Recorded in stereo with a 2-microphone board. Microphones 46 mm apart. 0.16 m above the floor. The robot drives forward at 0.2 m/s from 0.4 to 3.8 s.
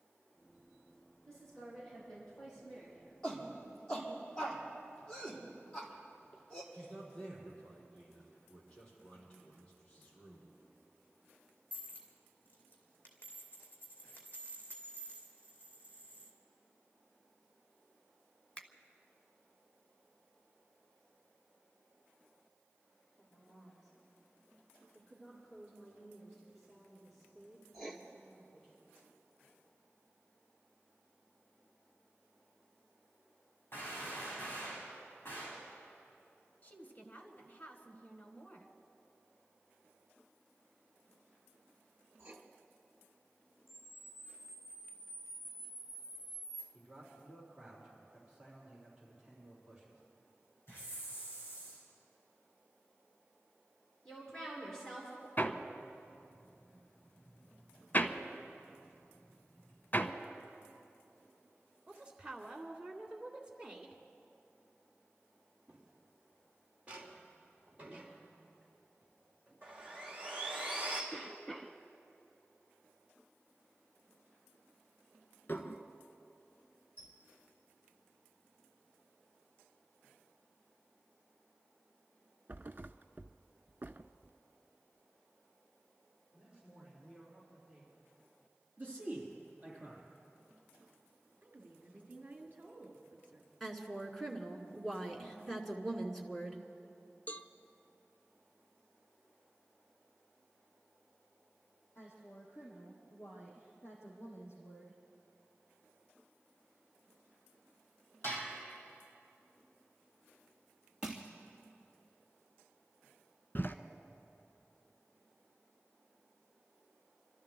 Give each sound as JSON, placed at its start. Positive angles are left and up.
{"t": 1.2, "sound": "a woman speaking", "side_deg": 10, "distance_m": 7.5}
{"t": 3.2, "sound": "a shout", "side_deg": 15, "distance_m": 4.5}
{"t": 6.7, "sound": "a man speaking", "side_deg": 20, "distance_m": 6.5}
{"t": 11.7, "sound": "a dropped coin", "side_deg": 35, "distance_m": 2.5}
{"t": 18.6, "sound": "a finger snap", "side_deg": 25, "distance_m": 0.9}
{"t": 23.2, "sound": "a woman speaking", "side_deg": 5, "distance_m": 5.0}
{"t": 27.7, "sound": "writing", "side_deg": 0, "distance_m": 2.0}
{"t": 33.7, "sound": "a gunshot", "side_deg": 45, "distance_m": 6.5}
{"t": 36.6, "sound": "a woman speaking", "side_deg": 30, "distance_m": 1.8}
{"t": 42.2, "sound": "writing", "side_deg": -40, "distance_m": 1.8}
{"t": 43.7, "sound": "a camera shutter", "side_deg": -5, "distance_m": 2.0}
{"t": 46.7, "sound": "a man speaking", "side_deg": -20, "distance_m": 5.5}
{"t": 50.7, "sound": "a hiss", "side_deg": 40, "distance_m": 7.0}
{"t": 54.0, "sound": "a woman speaking", "side_deg": 10, "distance_m": 2.5}
{"t": 55.4, "sound": "hammering", "side_deg": 40, "distance_m": 0.8}
{"t": 61.9, "sound": "a woman speaking", "side_deg": -25, "distance_m": 2.0}
{"t": 65.7, "sound": "footsteps", "side_deg": -25, "distance_m": 2.5}
{"t": 69.6, "sound": "sawing", "side_deg": -35, "distance_m": 3.0}
{"t": 71.1, "sound": "a cough", "side_deg": 10, "distance_m": 1.1}
{"t": 75.5, "sound": "dishes clattering", "side_deg": 45, "distance_m": 1.2}
{"t": 77.0, "sound": "a squeak", "side_deg": -30, "distance_m": 4.5}
{"t": 82.5, "sound": "a thud", "side_deg": -45, "distance_m": 0.5}
{"t": 86.3, "sound": "a man speaking", "side_deg": -20, "distance_m": 6.5}
{"t": 88.8, "sound": "a man speaking", "side_deg": -40, "distance_m": 6.0}
{"t": 91.4, "sound": "a woman speaking", "side_deg": -40, "distance_m": 2.5}
{"t": 93.6, "sound": "a woman speaking", "side_deg": 0, "distance_m": 2.0}
{"t": 97.3, "sound": "a cowbell", "side_deg": 30, "distance_m": 0.5}
{"t": 102.0, "sound": "a woman speaking", "side_deg": 55, "distance_m": 6.5}
{"t": 108.2, "sound": "dishes clattering", "side_deg": 40, "distance_m": 3.5}
{"t": 111.0, "sound": "crushing", "side_deg": -15, "distance_m": 3.0}
{"t": 113.5, "sound": "a door slam", "side_deg": 45, "distance_m": 1.0}